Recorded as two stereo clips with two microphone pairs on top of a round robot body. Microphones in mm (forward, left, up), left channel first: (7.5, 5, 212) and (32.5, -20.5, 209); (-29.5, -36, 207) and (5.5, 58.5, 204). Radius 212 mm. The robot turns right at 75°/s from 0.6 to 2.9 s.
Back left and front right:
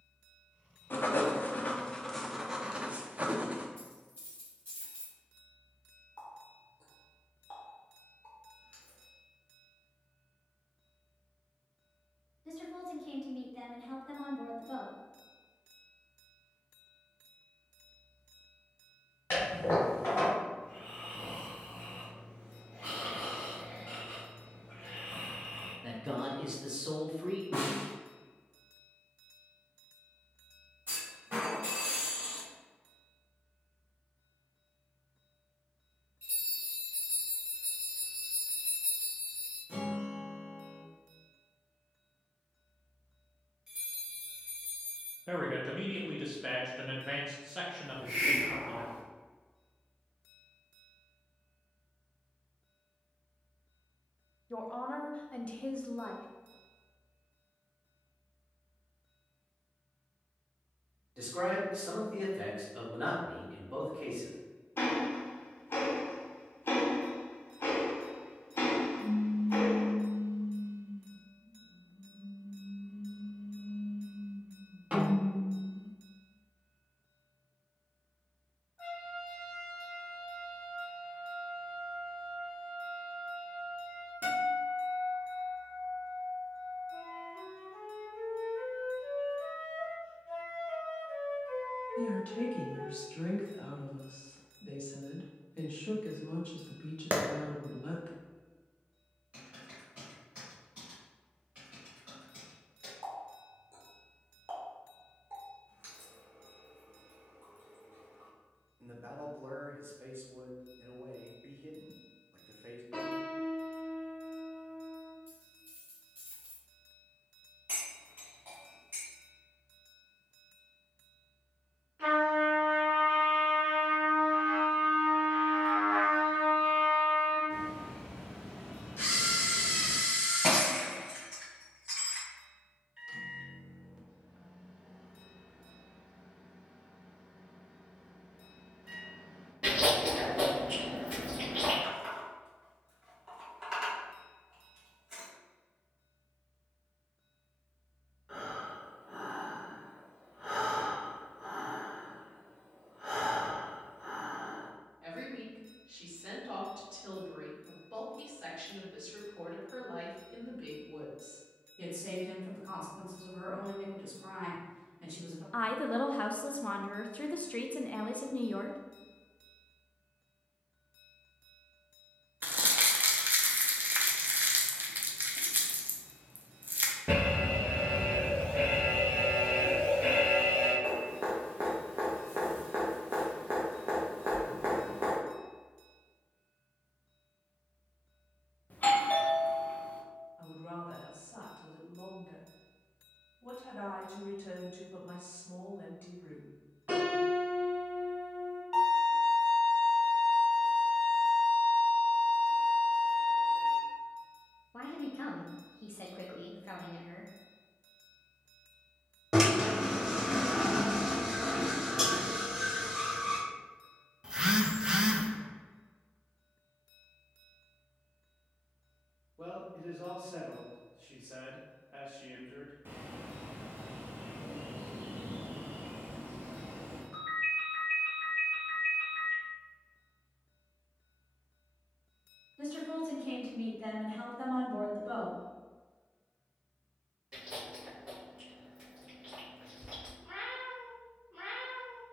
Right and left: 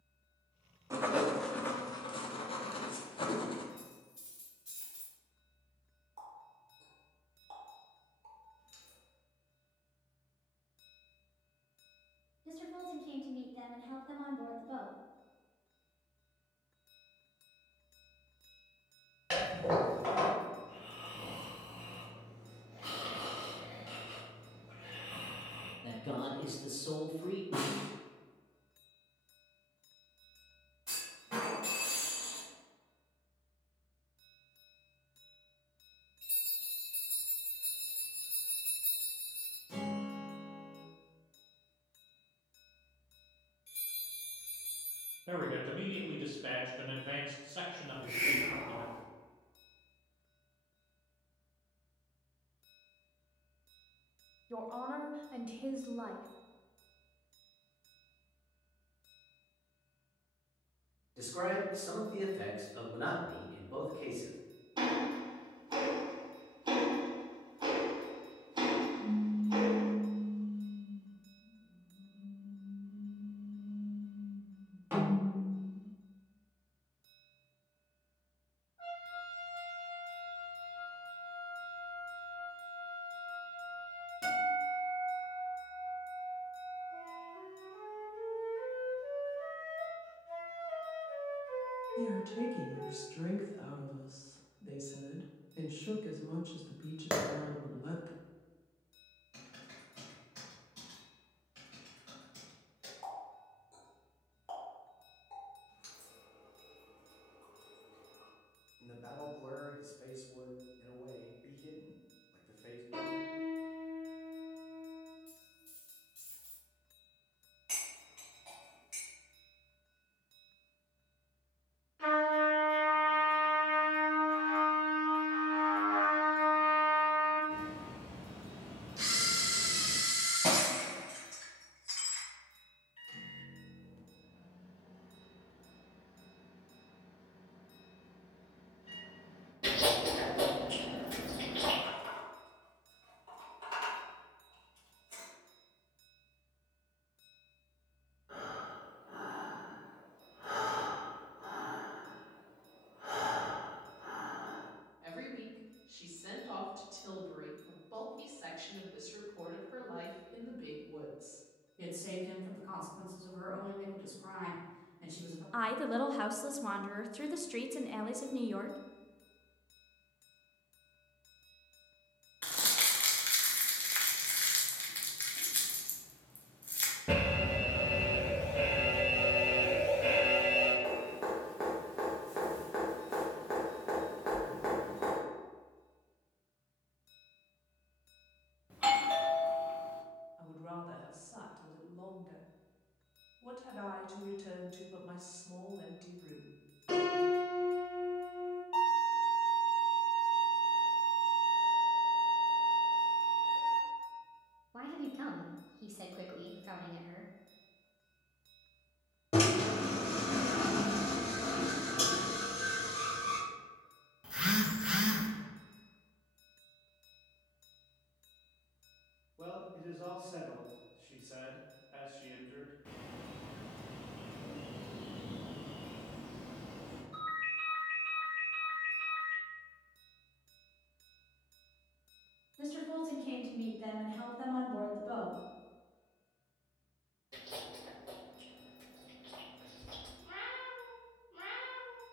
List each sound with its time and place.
0.9 s writing: 125° left, 0.7 m; by 3.7 s 85° right, 0.7 m
3.8 s a dropped coin: 15° right, 1.5 m
6.2 s a running tap: 75° left, 0.7 m
12.4 s a woman speaking: 40° left, 1.5 m
19.3 s a toilet flushing: 145° left, 1.4 m
20.6 s snoring: 130° left, 1.1 m
25.8 s a man speaking: 105° right, 1.2 m
27.5 s a snare drum: 95° left, 0.6 m
30.9 s a clunk: 15° right, 1.5 m
36.2 s a bell: 15° right, 1.8 m
39.7 s a guitar: 10° right, 1.6 m
43.7 s a bell: 125° right, 0.6 m
45.3 s a man speaking: 35° left, 0.5 m
47.8 s a hiss: 40° right, 1.4 m
54.5 s a woman speaking: 125° left, 0.7 m
61.2 s a man speaking: 10° left, 1.8 m
64.8 s ticking: 115° left, 0.5 m
69.0 s a pop: 5° left, 2.0 m
74.9 s a snare drum: straight ahead, 1.3 m
78.8 s a trumpet: 160° right, 0.9 m
84.2 s a guitar: 20° right, 1.3 m
86.9 s a flute: 95° left, 1.0 m
92.0 s a woman speaking: 175° right, 1.2 m
97.1 s a clap: 10° right, 0.6 m
99.3 s typing on a keyboard: 10° left, 1.3 m
103.0 s a running tap: 40° right, 1.0 m
108.8 s a man speaking: 45° right, 0.7 m
112.9 s a piano: 60° left, 0.6 m
115.3 s a dropped coin: 80° right, 0.9 m
117.7 s cutlery clinking: 15° right, 1.1 m
122.0 s a trumpet: 35° right, 1.0 m
127.5 s a bird: 20° left, 2.0 m
129.0 s a camera shutter: 125° left, 0.7 m
130.4 s breaking glass: 30° left, 1.7 m
133.0 s a microwave: 115° right, 0.9 m
139.6 s chewing: 20° left, 0.7 m
141.8 s a running tap: 25° left, 1.8 m
148.3 s breathing: 25° left, 1.5 m
155.0 s a woman speaking: 10° left, 1.8 m
161.8 s a woman speaking: 10° left, 1.8 m
165.5 s a woman speaking: 155° left, 0.5 m
172.4 s crumpling: 35° right, 0.8 m
177.1 s an alarm: 10° right, 0.5 m
180.8 s dripping: 20° right, 0.6 m
184.3 s a splash: 25° right, 1.3 m
188.7 s a doorbell: 135° left, 0.8 m
190.4 s a woman speaking: 160° left, 1.1 m
196.9 s a piano: 30° right, 1.8 m
198.7 s a violin: 135° right, 1.3 m
204.7 s a woman speaking: 125° left, 0.6 m
209.3 s a drill: 125° right, 1.1 m
214.2 s a phone buzzing: straight ahead, 0.7 m
219.4 s a man speaking: 5° right, 1.1 m
222.8 s a bird: 30° right, 0.7 m
227.1 s a ringtone: 40° left, 1.1 m
232.6 s a woman speaking: 5° right, 2.0 m
237.3 s chewing: 15° left, 1.8 m
240.2 s a cat meowing: 100° right, 0.7 m